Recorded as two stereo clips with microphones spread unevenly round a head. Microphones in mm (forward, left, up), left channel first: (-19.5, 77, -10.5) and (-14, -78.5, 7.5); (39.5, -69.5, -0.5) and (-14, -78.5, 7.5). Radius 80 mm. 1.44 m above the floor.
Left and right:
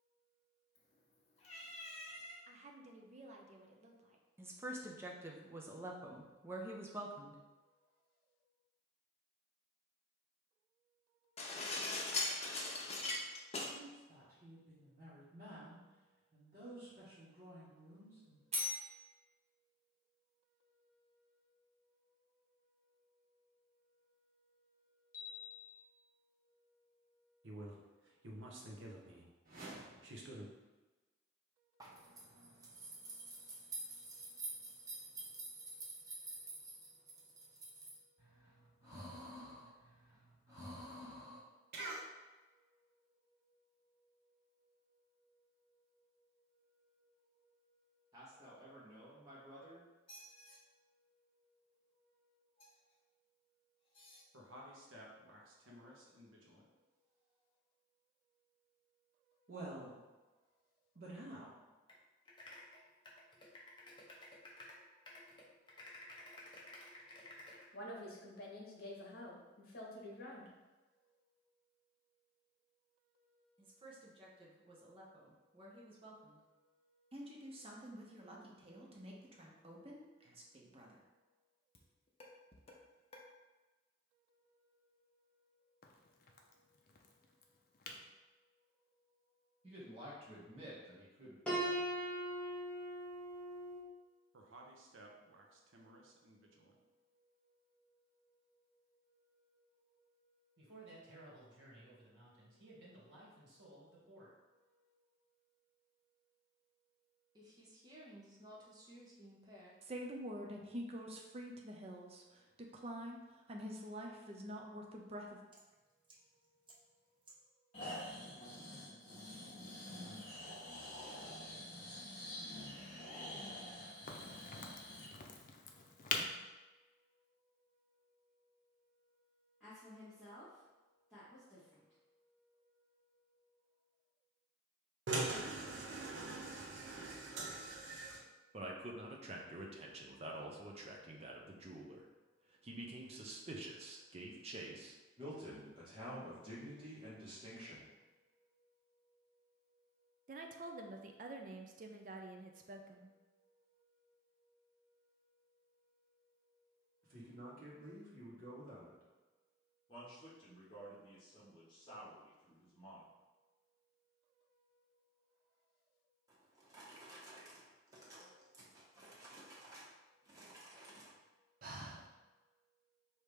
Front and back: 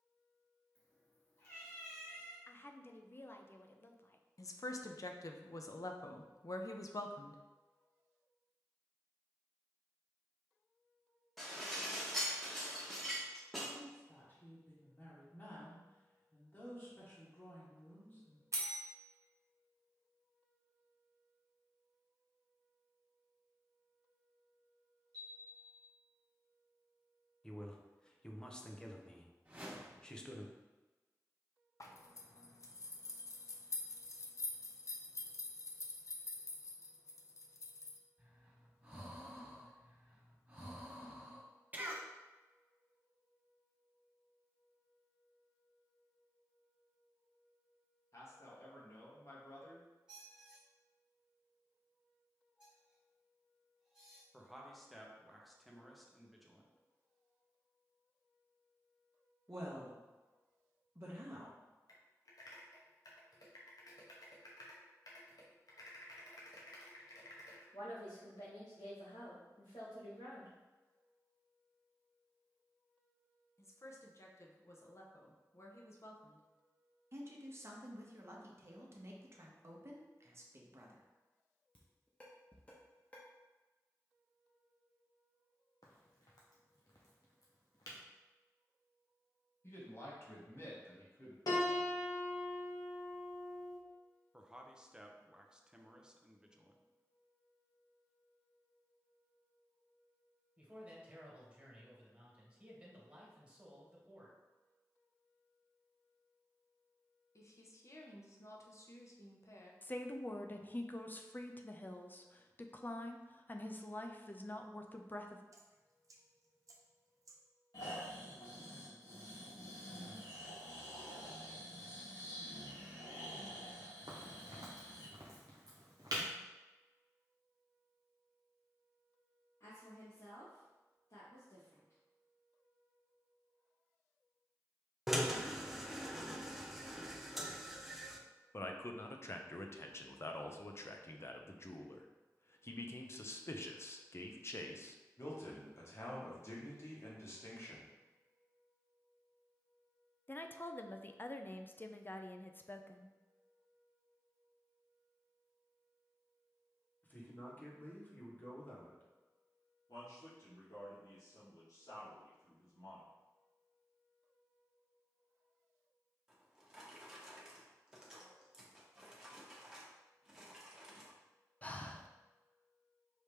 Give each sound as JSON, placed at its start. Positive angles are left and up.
{"t": 0.8, "sound": "a cat meowing", "azimuth_deg": 85, "distance_m": 0.7}
{"t": 2.5, "sound": "a woman speaking", "azimuth_deg": -40, "distance_m": 0.6}
{"t": 4.4, "sound": "a woman speaking", "azimuth_deg": -15, "distance_m": 0.6}
{"t": 11.4, "sound": "dishes clattering", "azimuth_deg": 115, "distance_m": 0.7}
{"t": 13.8, "sound": "a woman speaking", "azimuth_deg": -40, "distance_m": 1.5}
{"t": 18.5, "sound": "a bell", "azimuth_deg": -140, "distance_m": 1.1}
{"t": 25.1, "sound": "a chime", "azimuth_deg": 130, "distance_m": 0.6}
{"t": 27.4, "sound": "a man speaking", "azimuth_deg": -65, "distance_m": 0.9}
{"t": 29.4, "sound": "a whoosh", "azimuth_deg": -110, "distance_m": 1.4}
{"t": 31.8, "sound": "a zipper", "azimuth_deg": -15, "distance_m": 0.6}
{"t": 38.2, "sound": "breathing", "azimuth_deg": -135, "distance_m": 1.6}
{"t": 41.7, "sound": "a cough", "azimuth_deg": -110, "distance_m": 1.1}
{"t": 48.1, "sound": "a man speaking", "azimuth_deg": -20, "distance_m": 1.4}
{"t": 50.1, "sound": "a squeak", "azimuth_deg": 135, "distance_m": 1.0}
{"t": 54.3, "sound": "a man speaking", "azimuth_deg": -80, "distance_m": 1.1}
{"t": 59.5, "sound": "a woman speaking", "azimuth_deg": -120, "distance_m": 0.9}
{"t": 61.9, "sound": "typing on a keyboard", "azimuth_deg": 30, "distance_m": 0.7}
{"t": 67.7, "sound": "a woman speaking", "azimuth_deg": 55, "distance_m": 1.2}
{"t": 73.6, "sound": "a woman speaking", "azimuth_deg": -25, "distance_m": 1.0}
{"t": 77.1, "sound": "a woman speaking", "azimuth_deg": -140, "distance_m": 1.0}
{"t": 81.8, "sound": "dishes clattering", "azimuth_deg": 75, "distance_m": 0.6}
{"t": 85.8, "sound": "a crack", "azimuth_deg": 55, "distance_m": 0.5}
{"t": 89.6, "sound": "a man speaking", "azimuth_deg": -30, "distance_m": 1.9}
{"t": 91.5, "sound": "a piano", "azimuth_deg": 5, "distance_m": 0.9}
{"t": 94.3, "sound": "a man speaking", "azimuth_deg": -90, "distance_m": 0.8}
{"t": 100.6, "sound": "a man speaking", "azimuth_deg": -100, "distance_m": 1.9}
{"t": 107.3, "sound": "a woman speaking", "azimuth_deg": -25, "distance_m": 0.9}
{"t": 109.8, "sound": "a woman speaking", "azimuth_deg": -35, "distance_m": 0.5}
{"t": 115.5, "sound": "dripping", "azimuth_deg": -150, "distance_m": 0.8}
{"t": 117.7, "sound": "snoring", "azimuth_deg": 30, "distance_m": 1.6}
{"t": 124.1, "sound": "a crack", "azimuth_deg": 130, "distance_m": 0.5}
{"t": 129.6, "sound": "a woman speaking", "azimuth_deg": 0, "distance_m": 1.8}
{"t": 135.1, "sound": "a drill", "azimuth_deg": -80, "distance_m": 0.7}
{"t": 138.5, "sound": "a man speaking", "azimuth_deg": -30, "distance_m": 0.6}
{"t": 145.2, "sound": "a man speaking", "azimuth_deg": -25, "distance_m": 1.5}
{"t": 150.3, "sound": "a woman speaking", "azimuth_deg": -50, "distance_m": 0.5}
{"t": 157.0, "sound": "a man speaking", "azimuth_deg": -50, "distance_m": 1.5}
{"t": 159.9, "sound": "a man speaking", "azimuth_deg": 30, "distance_m": 1.8}
{"t": 166.3, "sound": "a drawer", "azimuth_deg": -120, "distance_m": 1.0}
{"t": 171.6, "sound": "breathing", "azimuth_deg": -60, "distance_m": 0.6}